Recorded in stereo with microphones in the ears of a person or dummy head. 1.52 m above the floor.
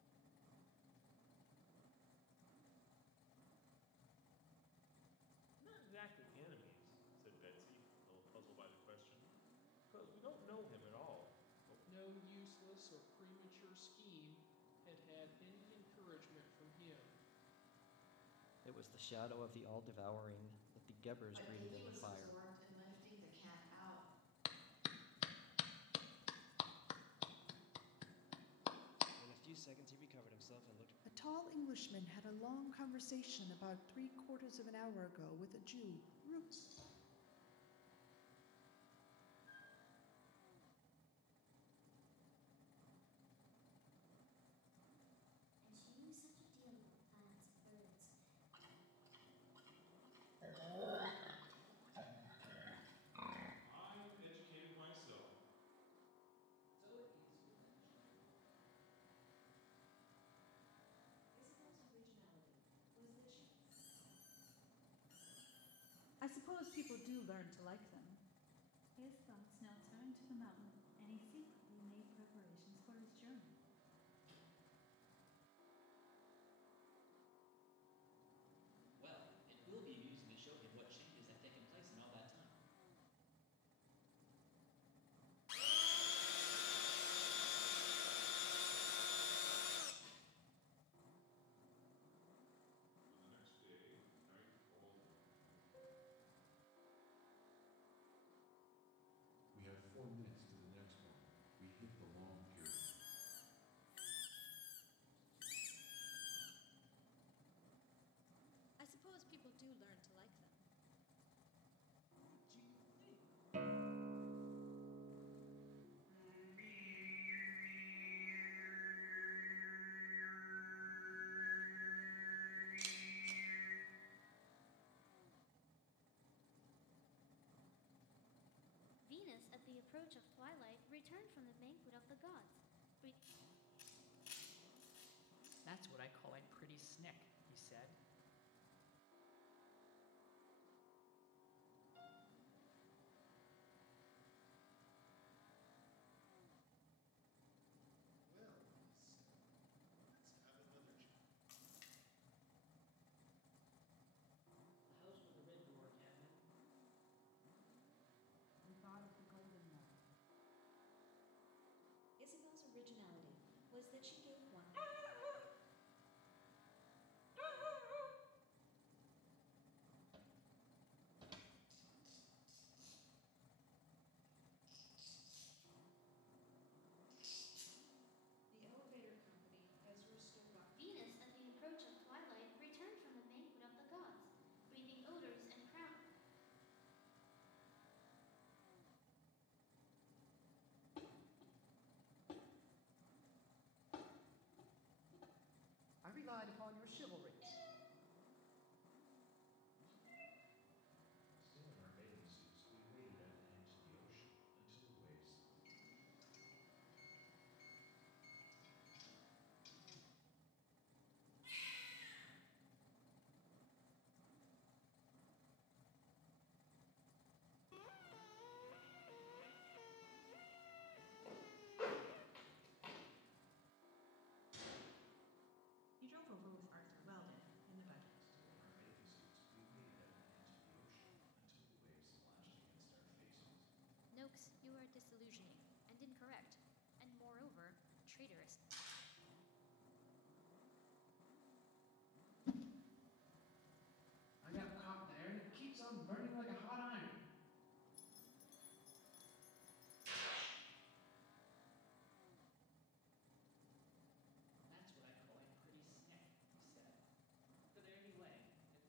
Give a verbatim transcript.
Not exactly enemies, said Betsy, a little puzzled by the question, because we don't know him at all. No useless or premature scheme had had any encouragement from him. It was the shadow of the all-devouring that the Gebbers greeted in the fire. In lifting the cat out. In a few seconds, he recovered himself and looked. A tall Englishman had a long conversation about three quarters of an hour ago with a Jew, Roots. And she knew such a deal of plants and birds. I'm educated myself. So it is. Isabel's originality was that she... I suppose people do learn to like them. His thoughts now turned to the mountain, and he secretly made preparations for his journey. Well, it will be amusing to show him what changes have taken place in all that time. On the next day, nightfall. We have four minutes to the next one. We hit the long period. I suppose people do learn to like them. Venus, at the approach of twilight, returned from the banquet of the gods. Re- That's what I call a pretty snick, he said. Isabel's originality was that she gave one. The elevator company has restored. Venus, at the approach of twilight, returned from the banquet of the gods, breathing odors and crowns. I relied upon your chivalry. Still in our bathing suits, we waded out into the ocean until the waves. He drove over with Arthur Weldon in the budget. Still in our bathing suits, we waded out into the ocean until the waves lashed against our faces. Noakes, you are disillusioning and incorrect, and moreover, traitorous. I got caught there and it keeps on burning like a hot iron. That's what I call a pretty snick, he said. But anyway, it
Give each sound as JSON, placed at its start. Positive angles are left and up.
{"t": 5.6, "sound": "a man speaking", "side_deg": 40, "distance_m": 1.3}
{"t": 11.9, "sound": "a woman speaking", "side_deg": 20, "distance_m": 1.1}
{"t": 18.6, "sound": "a man speaking", "side_deg": 40, "distance_m": 0.5}
{"t": 21.3, "sound": "a woman speaking", "side_deg": -90, "distance_m": 5.5}
{"t": 24.4, "sound": "a clap", "side_deg": 35, "distance_m": 0.6}
{"t": 29.2, "sound": "a man speaking", "side_deg": 30, "distance_m": 0.7}
{"t": 31.1, "sound": "a woman speaking", "side_deg": 55, "distance_m": 0.6}
{"t": 36.5, "sound": "a gunshot", "side_deg": 20, "distance_m": 6.0}
{"t": 39.5, "sound": "a flute", "side_deg": 20, "distance_m": 3.0}
{"t": 45.6, "sound": "a woman speaking", "side_deg": -70, "distance_m": 3.5}
{"t": 48.5, "sound": "chewing", "side_deg": -20, "distance_m": 1.1}
{"t": 53.6, "sound": "a man speaking", "side_deg": -60, "distance_m": 4.5}
{"t": 56.8, "sound": "a man speaking", "side_deg": -70, "distance_m": 3.5}
{"t": 61.3, "sound": "a woman speaking", "side_deg": -20, "distance_m": 4.0}
{"t": 63.6, "sound": "a squeak", "side_deg": 5, "distance_m": 7.0}
{"t": 66.2, "sound": "a woman speaking", "side_deg": 50, "distance_m": 0.6}
{"t": 69.0, "sound": "a woman speaking", "side_deg": 10, "distance_m": 1.6}
{"t": 74.2, "sound": "a microwave", "side_deg": -40, "distance_m": 5.0}
{"t": 79.0, "sound": "a man speaking", "side_deg": -45, "distance_m": 2.5}
{"t": 85.5, "sound": "a blender", "side_deg": 50, "distance_m": 0.8}
{"t": 90.0, "sound": "a snare drum", "side_deg": 15, "distance_m": 6.5}
{"t": 93.1, "sound": "a man speaking", "side_deg": -30, "distance_m": 4.5}
{"t": 95.7, "sound": "a piano", "side_deg": 0, "distance_m": 5.0}
{"t": 99.5, "sound": "a man speaking", "side_deg": -60, "distance_m": 3.0}
{"t": 102.6, "sound": "a squeak", "side_deg": 20, "distance_m": 0.6}
{"t": 108.8, "sound": "a woman speaking", "side_deg": 25, "distance_m": 0.8}
{"t": 112.2, "sound": "a woman speaking", "side_deg": 45, "distance_m": 2.5}
{"t": 113.5, "sound": "a guitar", "side_deg": -40, "distance_m": 1.1}
{"t": 116.1, "sound": "singing", "side_deg": -80, "distance_m": 6.0}
{"t": 122.8, "sound": "a camera shutter", "side_deg": -85, "distance_m": 1.0}
{"t": 129.0, "sound": "a woman speaking", "side_deg": 40, "distance_m": 0.5}
{"t": 133.2, "sound": "a camera shutter", "side_deg": 35, "distance_m": 2.0}
{"t": 135.7, "sound": "a man speaking", "side_deg": 60, "distance_m": 0.9}
{"t": 141.9, "sound": "a piano", "side_deg": -10, "distance_m": 2.5}
{"t": 148.2, "sound": "a man speaking", "side_deg": -50, "distance_m": 2.5}
{"t": 151.5, "sound": "a splash", "side_deg": 60, "distance_m": 1.5}
{"t": 154.9, "sound": "a man speaking", "side_deg": -10, "distance_m": 7.5}
{"t": 158.6, "sound": "a woman speaking", "side_deg": 10, "distance_m": 1.3}
{"t": 162.2, "sound": "a woman speaking", "side_deg": -35, "distance_m": 1.9}
{"t": 164.7, "sound": "a dog barking", "side_deg": -5, "distance_m": 1.6}
{"t": 170.1, "sound": "a cupboard door", "side_deg": -25, "distance_m": 1.0}
{"t": 171.7, "sound": "cutlery clinking", "side_deg": -25, "distance_m": 6.5}
{"t": 178.5, "sound": "a woman speaking", "side_deg": -35, "distance_m": 3.0}
{"t": 180.7, "sound": "a woman speaking", "side_deg": 10, "distance_m": 4.5}
{"t": 191.0, "sound": "dishes clattering", "side_deg": 35, "distance_m": 1.9}
{"t": 196.0, "sound": "a man speaking", "side_deg": -15, "distance_m": 1.2}
{"t": 197.4, "sound": "a cat meowing", "side_deg": -35, "distance_m": 7.5}
{"t": 201.4, "sound": "a man speaking", "side_deg": 5, "distance_m": 4.5}
{"t": 205.5, "sound": "a microwave", "side_deg": 30, "distance_m": 3.5}
{"t": 211.4, "sound": "a baby crying", "side_deg": -20, "distance_m": 4.5}
{"t": 217.7, "sound": "a squeak", "side_deg": 25, "distance_m": 0.6}
{"t": 221.2, "sound": "a zipper", "side_deg": 5, "distance_m": 3.5}
{"t": 224.5, "sound": "a gunshot", "side_deg": -65, "distance_m": 5.0}
{"t": 226.0, "sound": "a woman speaking", "side_deg": -80, "distance_m": 1.7}
{"t": 228.2, "sound": "a man speaking", "side_deg": -70, "distance_m": 6.0}
{"t": 234.1, "sound": "a woman speaking", "side_deg": 65, "distance_m": 0.6}
{"t": 238.7, "sound": "a camera shutter", "side_deg": -75, "distance_m": 3.5}
{"t": 242.5, "sound": "a whoosh", "side_deg": 75, "distance_m": 0.7}
{"t": 244.4, "sound": "a woman speaking", "side_deg": 10, "distance_m": 7.0}
{"t": 247.9, "sound": "keys jangling", "side_deg": 45, "distance_m": 1.8}
{"t": 250.1, "sound": "a gunshot", "side_deg": -40, "distance_m": 1.5}
{"t": 254.7, "sound": "a man speaking", "side_deg": -20, "distance_m": 3.5}
{"t": 257.8, "sound": "a man speaking", "side_deg": -10, "distance_m": 4.0}